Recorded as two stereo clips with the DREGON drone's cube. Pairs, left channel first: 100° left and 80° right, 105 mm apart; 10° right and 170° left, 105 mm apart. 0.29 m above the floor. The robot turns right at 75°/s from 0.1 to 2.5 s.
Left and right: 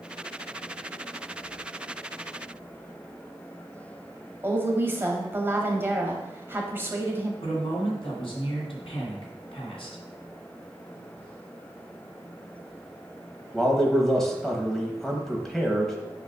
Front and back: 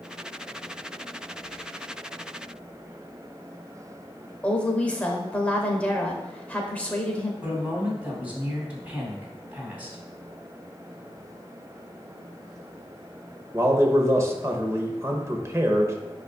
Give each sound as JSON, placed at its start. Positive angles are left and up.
{"t": 4.4, "sound": "a woman speaking", "azimuth_deg": -70, "distance_m": 0.9}
{"t": 7.4, "sound": "a man speaking", "azimuth_deg": 100, "distance_m": 2.0}
{"t": 13.5, "sound": "a man speaking", "azimuth_deg": -175, "distance_m": 1.0}